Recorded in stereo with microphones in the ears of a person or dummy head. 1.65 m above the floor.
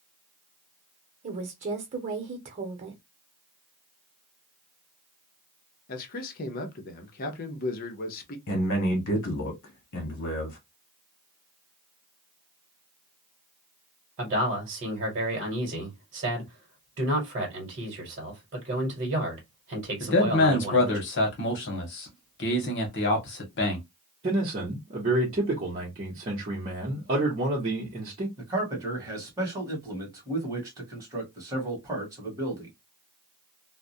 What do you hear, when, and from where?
1.2 s a woman speaking: 35° right (ahead or behind), 0.8 m
5.9 s a man speaking: 45° left (ahead or behind), 0.7 m
8.5 s a man speaking: 60° left (ahead or behind), 1.1 m
14.2 s a man speaking: 40° right (ahead or behind), 1.1 m
20.0 s a man speaking: 60° left (ahead or behind), 1.0 m
24.2 s a man speaking: 35° right (ahead or behind), 0.9 m
28.4 s a man speaking: 20° right (ahead or behind), 1.2 m